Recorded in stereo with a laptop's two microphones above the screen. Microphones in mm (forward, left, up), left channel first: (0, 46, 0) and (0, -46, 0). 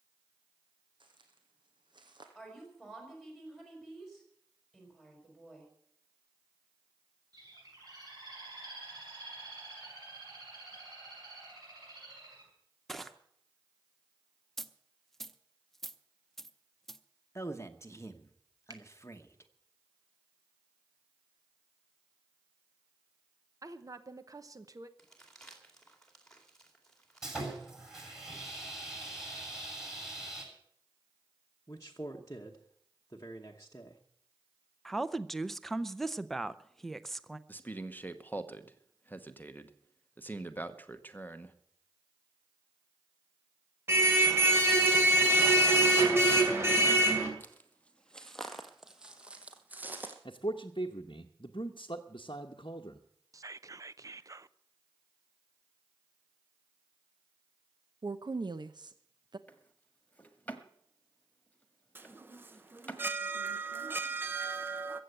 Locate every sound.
1.0 s footsteps: 65° right (ahead or behind), 2.5 m; by 2.2 s 60° right (ahead or behind), 1.9 m
2.4 s a woman speaking: centre (ahead or behind), 4 m
7.3 s a bird: 45° right (ahead or behind), 5.5 m
12.9 s crushing: centre (ahead or behind), 0.7 m
14.6 s a dropped coin: 5° left (ahead or behind), 0.5 m
17.4 s a man speaking: 35° left (ahead or behind), 1.0 m
18.7 s a finger snap: 50° right (ahead or behind), 1.3 m
23.6 s a woman speaking: 40° right (ahead or behind), 1.0 m
25.0 s crumpling: 10° left (ahead or behind), 2.5 m
27.2 s sawing: 5° right (ahead or behind), 7.5 m
31.7 s a man speaking: 35° left (ahead or behind), 1.0 m
34.9 s a woman speaking: 5° left (ahead or behind), 0.5 m
37.5 s a man speaking: 20° left (ahead or behind), 0.9 m
43.9 s a car horn: 30° right (ahead or behind), 2.5 m
47.4 s footsteps: 20° left (ahead or behind), 1.6 m; by 50.1 s 25° right (ahead or behind), 2 m
50.2 s a man speaking: 70° left (ahead or behind), 0.8 m
53.3 s whispering: 40° right (ahead or behind), 0.6 m
58.0 s a woman speaking: 55° right (ahead or behind), 0.7 m
59.5 s a drawer: 15° left (ahead or behind), 1.5 m
62.0 s a chime: 25° right (ahead or behind), 0.8 m